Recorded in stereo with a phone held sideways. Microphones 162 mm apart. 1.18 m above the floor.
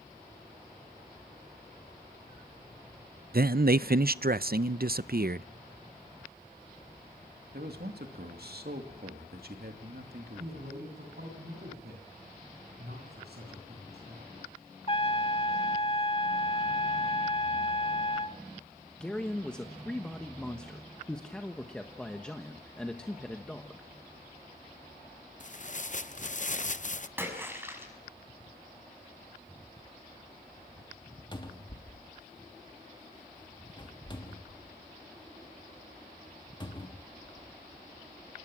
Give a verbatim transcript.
Then they finished dressing and disappeared. There was once a girl so poor that she had nothing to eat. Geryon was a three-bodied monster whose cattle were kept by a giant and a two-headed dog.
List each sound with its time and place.
3.3 s a man speaking: 70° right (ahead or behind), 0.5 m
7.5 s a man speaking: 75° right (ahead or behind), 2.5 m
10.4 s a man speaking: 85° right, 8.5 m
14.9 s a trumpet: 35° left (ahead or behind), 1.1 m
19.0 s a man speaking: 5° left (ahead or behind), 1.4 m
25.4 s tearing paper: 50° left (ahead or behind), 0.7 m
27.2 s a splash: 15° right (ahead or behind), 5.5 m
31.3 s a cupboard door: 30° left (ahead or behind), 2.5 m